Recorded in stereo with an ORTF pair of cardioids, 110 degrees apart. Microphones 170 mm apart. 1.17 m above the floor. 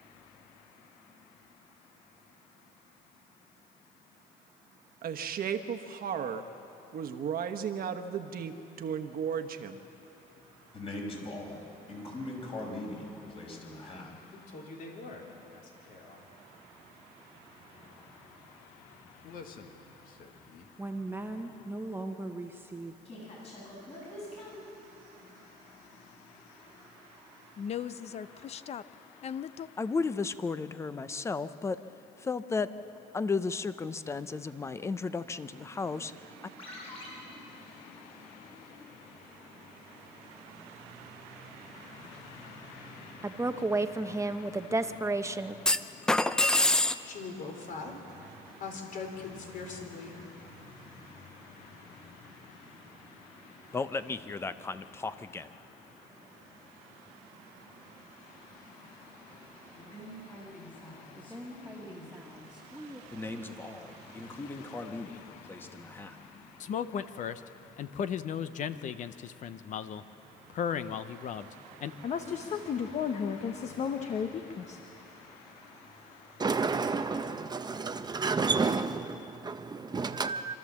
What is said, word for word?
A shape of horror was rising out of the deep to engorge him. The names of all, including Carlini, were placed in the hat. Who told you they were? asked Charon. Listen, said he. When man no longer received noses are pushed up and little. I would have escorted her myself, but felt that under the circumstances of my introduction to the house, I... I broke away from him with a desperation. Shall we go fat? asked Judkins fearsomely. Don't let me hear that kind of talk again. The names of all, including Carlini, were placed in the hat. Smoke went first and put his nose gently against his friend's muzzle, purring while he rubbed, and I must do something to warn her against this momentary weakness.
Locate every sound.
5.0 s a woman speaking: 60° right, 1.2 m
10.7 s a man speaking: 35° left, 5.5 m
14.3 s a man speaking: 55° left, 4 m
19.2 s a man speaking: 60° left, 2.0 m
20.8 s a woman speaking: 15° right, 1.1 m
23.1 s a woman speaking: 40° left, 7.5 m
27.6 s a woman speaking: 40° left, 0.6 m
29.8 s a woman speaking: 15° left, 0.7 m
36.6 s a ringtone: 35° left, 8 m
43.2 s a woman speaking: 15° right, 0.9 m
45.6 s a clunk: 5° left, 0.5 m
47.0 s a woman speaking: 55° left, 4 m
53.7 s a man speaking: 15° left, 0.7 m
59.8 s a woman speaking: 30° left, 7.5 m
61.2 s a woman speaking: 5° right, 2 m
63.1 s a man speaking: 15° left, 1.8 m
66.6 s a man speaking: 50° left, 0.8 m
72.0 s a woman speaking: 45° left, 1.1 m
76.4 s a sliding door: 25° right, 0.7 m